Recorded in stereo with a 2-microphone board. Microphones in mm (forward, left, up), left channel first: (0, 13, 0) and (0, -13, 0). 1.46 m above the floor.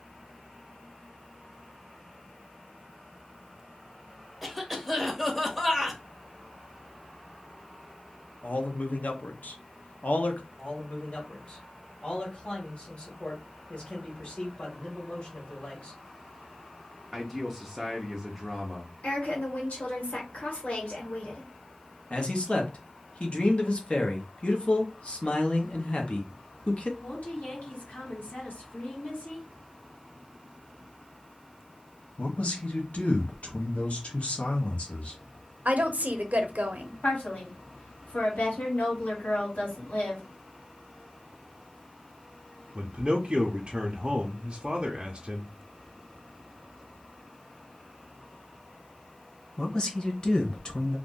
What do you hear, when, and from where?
4.4 s a cough: 10° left (ahead or behind), 1.0 m
8.4 s a man speaking: 85° left, 0.7 m
10.6 s a man speaking: 40° left (ahead or behind), 1.3 m
17.1 s a man speaking: 10° left (ahead or behind), 0.6 m
19.0 s a woman speaking: 60° left (ahead or behind), 1.4 m
22.1 s a man speaking: 50° left (ahead or behind), 0.9 m
27.0 s a woman speaking: 80° left, 1.6 m
32.2 s a man speaking: 55° left (ahead or behind), 0.9 m
35.6 s a woman speaking: 75° right (ahead or behind), 0.7 m
37.0 s a woman speaking: 80° left, 1.6 m
42.8 s a man speaking: 25° right (ahead or behind), 0.5 m
49.6 s a man speaking: 30° left (ahead or behind), 0.8 m